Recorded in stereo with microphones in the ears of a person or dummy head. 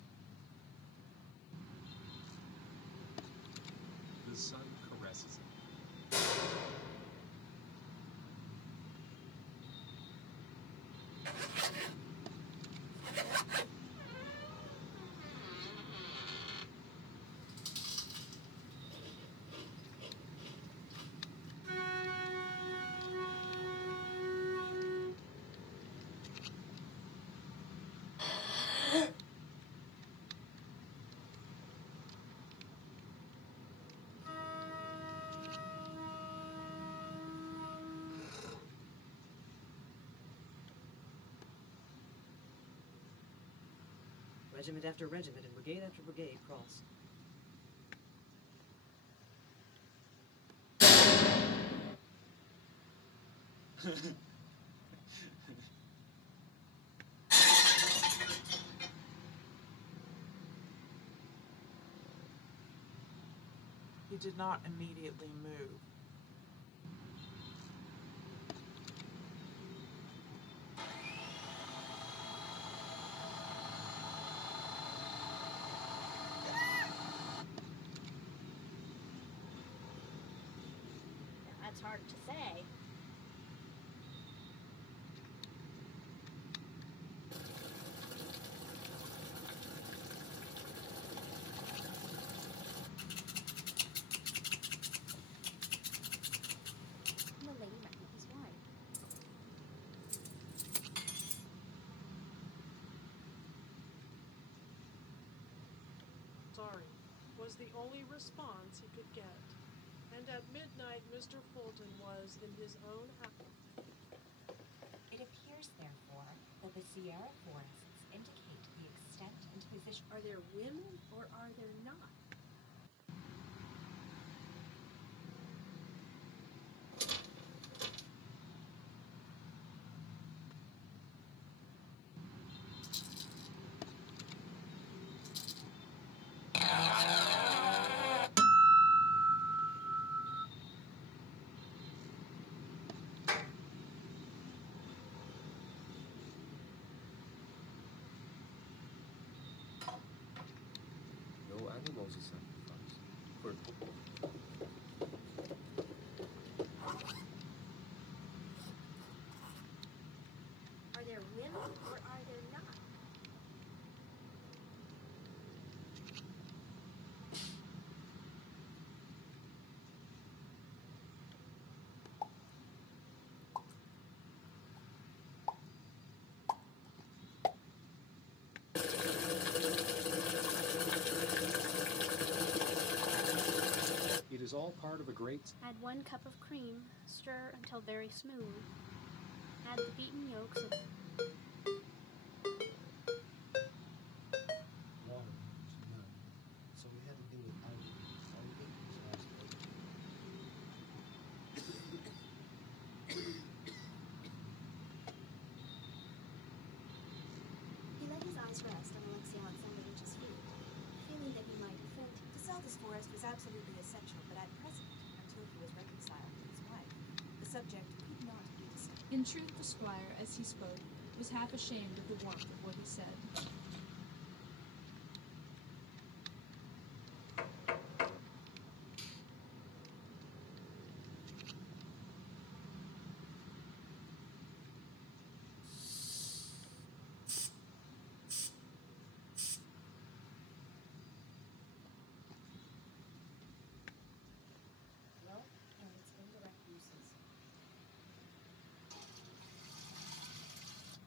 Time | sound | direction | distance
4.2 | a man speaking | 75° right (ahead or behind) | 1.0 m
6.1 | a door slam | 10° left (ahead or behind) | 0.7 m
11.2 | a zipper | 45° right (ahead or behind) | 0.5 m
13.9 | a squeak | 25° right (ahead or behind) | 1.3 m
17.3 | chewing | 30° right (ahead or behind) | 1.8 m
21.6 | a flute | 40° right (ahead or behind) | 0.6 m
28.2 | breathing | 5° left (ahead or behind) | 1.8 m
34.2 | a flute | 40° right (ahead or behind) | 1.9 m
38.1 | breathing | centre (ahead or behind) | 1.5 m
44.5 | a man speaking | 5° right (ahead or behind) | 1.0 m
50.8 | a door slam | 15° left (ahead or behind) | 1.8 m
53.8 | laughter | 20° right (ahead or behind) | 1.1 m
57.3 | breaking glass | 15° left (ahead or behind) | 1.1 m
64.1 | a woman speaking | 5° right (ahead or behind) | 0.9 m
70.8 | a blender | 5° right (ahead or behind) | 0.7 m
76.4 | a baby crying | 30° right (ahead or behind) | 0.9 m
81.5 | a woman speaking | 5° left (ahead or behind) | 1.1 m
87.3 | boiling | 20° right (ahead or behind) | 1.3 m
93.0 | scissors | 25° left (ahead or behind) | 0.8 m
97.4 | a woman speaking | 10° right (ahead or behind) | 0.6 m
98.9 | keys jangling | 30° right (ahead or behind) | 1.0 m
101.0 | cutlery clinking | 45° right (ahead or behind) | 1.8 m
106.5 | a woman speaking | 15° left (ahead or behind) | 0.7 m
113.4 | running footsteps | 5° right (ahead or behind) | 1.8 m
115.1 | a woman speaking | 25° right (ahead or behind) | 1.9 m
120.1 | a woman speaking | 15° right (ahead or behind) | 0.6 m
126.9 | a rattle | 70° right (ahead or behind) | 1.2 m
132.8 | a rattle | 25° left (ahead or behind) | 1.0 m
136.5 | a zipper | 30° left (ahead or behind) | 0.8 m
138.4 | a guitar | 65° right (ahead or behind) | 0.5 m
143.3 | a clap | 15° right (ahead or behind) | 1.1 m
149.8 | cutlery clinking | 30° right (ahead or behind) | 1.4 m
151.4 | a man speaking | 10° left (ahead or behind) | 1.1 m
153.8 | running footsteps | 20° right (ahead or behind) | 2 m
156.8 | a zipper | 15° right (ahead or behind) | 2 m
160.9 | a woman speaking | 10° right (ahead or behind) | 1.0 m
167.3 | a snare drum | 35° right (ahead or behind) | 1.6 m
172.2 | a pop | 15° left (ahead or behind) | 0.6 m
178.8 | boiling | 10° left (ahead or behind) | 0.9 m
184.3 | a man speaking | 25° right (ahead or behind) | 0.5 m
185.6 | a woman speaking | 15° right (ahead or behind) | 0.9 m
189.8 | a ringtone | 10° left (ahead or behind) | 0.7 m
195.0 | a man speaking | 40° right (ahead or behind) | 1.8 m
201.5 | a cough | 35° left (ahead or behind) | 0.9 m
205.1 | tapping | 20° left (ahead or behind) | 1.0 m
208.0 | a woman speaking | 40° right (ahead or behind) | 1.8 m
212.3 | a woman speaking | 35° left (ahead or behind) | 0.8 m
219.1 | a woman speaking | 50° right (ahead or behind) | 0.8 m
223.3 | a splash | 30° right (ahead or behind) | 0.7 m
227.4 | knocking | 25° left (ahead or behind) | 0.6 m
229.0 | a finger snap | 35° right (ahead or behind) | 1.5 m
235.6 | a hiss | 25° right (ahead or behind) | 1.0 m
237.3 | a hiss | 45° right (ahead or behind) | 1.3 m
243.1 | running footsteps | 20° right (ahead or behind) | 1.9 m
245.2 | a woman speaking | 45° right (ahead or behind) | 1.8 m
248.9 | a toilet flushing | 35° right (ahead or behind) | 1.8 m